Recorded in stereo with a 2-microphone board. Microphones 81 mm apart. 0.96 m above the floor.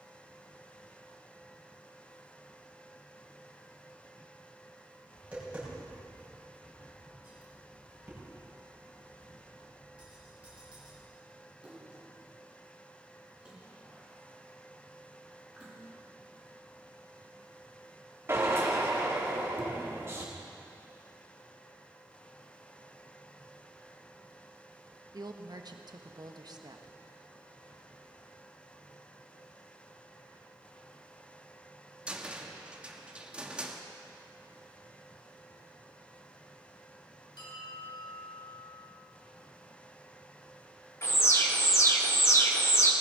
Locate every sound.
5.1 s tapping: 15° right (ahead or behind), 6.5 m
11.6 s a splash: 15° right (ahead or behind), 4 m
18.3 s a drill: 35° right (ahead or behind), 2.5 m
25.1 s a woman speaking: 60° right (ahead or behind), 1.1 m
32.1 s a cupboard door: 15° right (ahead or behind), 1.3 m
37.4 s a bell: 70° left (ahead or behind), 5 m
41.0 s an alarm: 35° left (ahead or behind), 1.4 m